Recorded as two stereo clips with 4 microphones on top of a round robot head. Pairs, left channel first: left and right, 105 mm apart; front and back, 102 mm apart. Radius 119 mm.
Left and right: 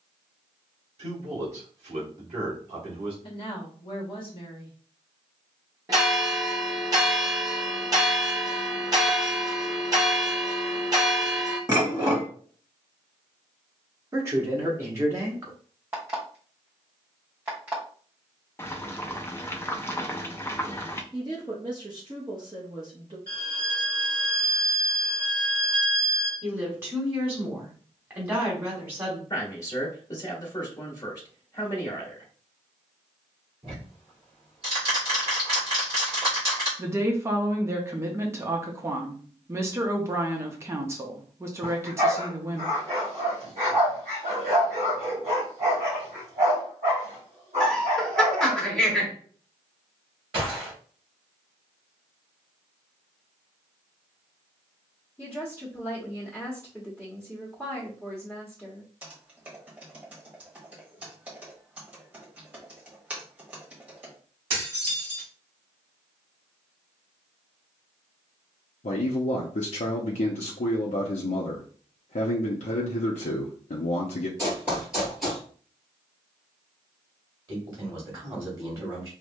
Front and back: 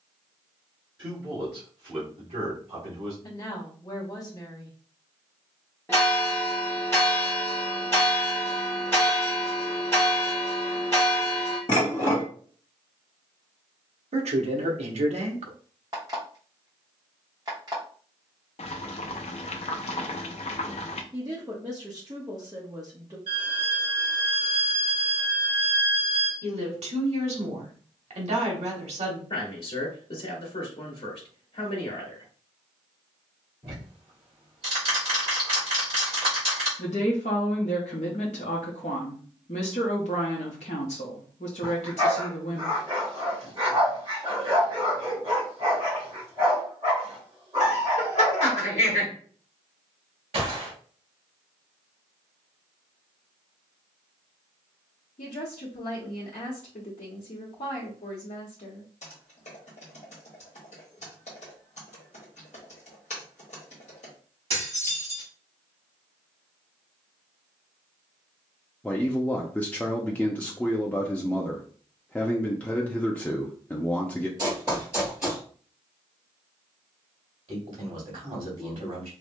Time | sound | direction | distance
1.0 | a man speaking | 105° right | 1.3 m
3.2 | a woman speaking | 55° left | 1.0 m
5.9 | a bell | 70° right | 0.6 m
11.7 | dishes clattering | 40° right | 1.3 m
14.1 | a man speaking | 160° right | 0.8 m
15.9 | an alarm clock | 155° right | 0.8 m
18.6 | boiling | 20° left | 0.5 m
21.1 | a woman speaking | 125° right | 0.6 m
23.3 | a violin | 120° right | 2.5 m
26.4 | a woman speaking | 160° right | 1.2 m
29.3 | a man speaking | 35° left | 1.2 m
33.6 | ticking | 135° right | 2.5 m
36.8 | a woman speaking | 30° right | 0.6 m
41.6 | a dog barking | 120° right | 2.5 m
47.6 | laughter | 5° left | 1.4 m
50.3 | a gunshot | 145° right | 2.5 m
55.2 | a woman speaking | 5° left | 1.1 m
59.0 | typing on a keyboard | 15° right | 1.2 m
64.5 | dishes clattering | 140° right | 2.5 m
68.8 | a man speaking | 75° left | 0.6 m
74.4 | running footsteps | 145° right | 1.8 m
77.5 | a man speaking | 140° right | 2.5 m